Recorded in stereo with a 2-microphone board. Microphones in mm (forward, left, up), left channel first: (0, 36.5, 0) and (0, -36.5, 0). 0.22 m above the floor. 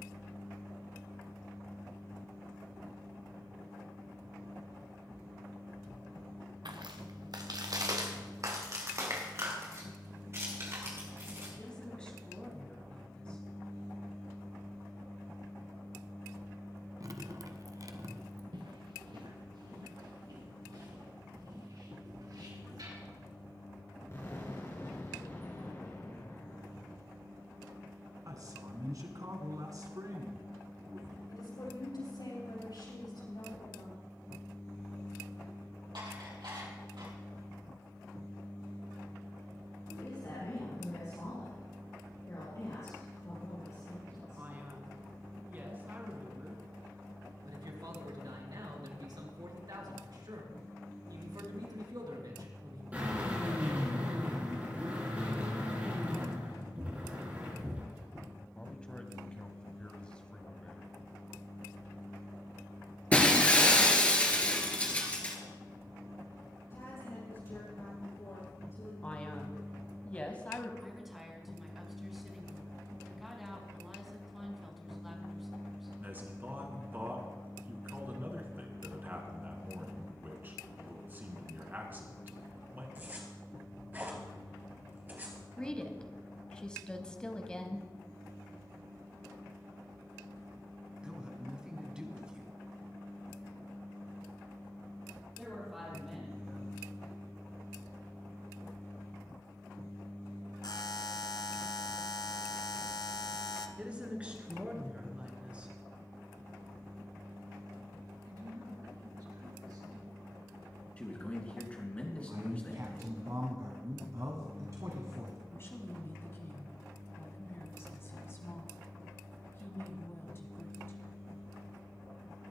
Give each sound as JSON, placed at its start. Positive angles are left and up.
{"t": 6.7, "sound": "footsteps", "side_deg": -85, "distance_m": 1.2}
{"t": 11.6, "sound": "a woman speaking", "side_deg": 15, "distance_m": 2.5}
{"t": 17.0, "sound": "dripping", "side_deg": -50, "distance_m": 0.9}
{"t": 18.5, "sound": "footsteps", "side_deg": -75, "distance_m": 1.5}
{"t": 24.1, "sound": "an explosion", "side_deg": 45, "distance_m": 3.0}
{"t": 28.2, "sound": "a man speaking", "side_deg": -55, "distance_m": 2.0}
{"t": 31.3, "sound": "a woman speaking", "side_deg": 75, "distance_m": 5.5}
{"t": 36.0, "sound": "dishes clattering", "side_deg": -75, "distance_m": 4.0}
{"t": 39.9, "sound": "a woman speaking", "side_deg": 45, "distance_m": 4.5}
{"t": 44.4, "sound": "a man speaking", "side_deg": -25, "distance_m": 2.0}
{"t": 47.5, "sound": "a man speaking", "side_deg": -65, "distance_m": 3.5}
{"t": 52.9, "sound": "a drill", "side_deg": -20, "distance_m": 7.0}
{"t": 58.5, "sound": "a man speaking", "side_deg": 15, "distance_m": 1.0}
{"t": 63.1, "sound": "breaking glass", "side_deg": 20, "distance_m": 1.9}
{"t": 66.7, "sound": "a woman speaking", "side_deg": 45, "distance_m": 7.5}
{"t": 69.0, "sound": "a man speaking", "side_deg": 20, "distance_m": 1.1}
{"t": 70.8, "sound": "a woman speaking", "side_deg": 0, "distance_m": 2.5}
{"t": 76.0, "sound": "a man speaking", "side_deg": -25, "distance_m": 2.5}
{"t": 83.0, "sound": "a zipper", "side_deg": -25, "distance_m": 2.0}
{"t": 85.6, "sound": "a woman speaking", "side_deg": 10, "distance_m": 0.9}
{"t": 91.0, "sound": "a man speaking", "side_deg": -10, "distance_m": 1.5}
{"t": 95.4, "sound": "a man speaking", "side_deg": 0, "distance_m": 6.0}
{"t": 100.6, "sound": "a buzzer", "side_deg": 65, "distance_m": 0.8}
{"t": 103.8, "sound": "a woman speaking", "side_deg": -15, "distance_m": 2.5}
{"t": 108.3, "sound": "a woman speaking", "side_deg": -60, "distance_m": 3.0}
{"t": 111.0, "sound": "a man speaking", "side_deg": 20, "distance_m": 3.0}
{"t": 112.3, "sound": "a man speaking", "side_deg": -50, "distance_m": 1.4}
{"t": 115.5, "sound": "a woman speaking", "side_deg": 35, "distance_m": 1.3}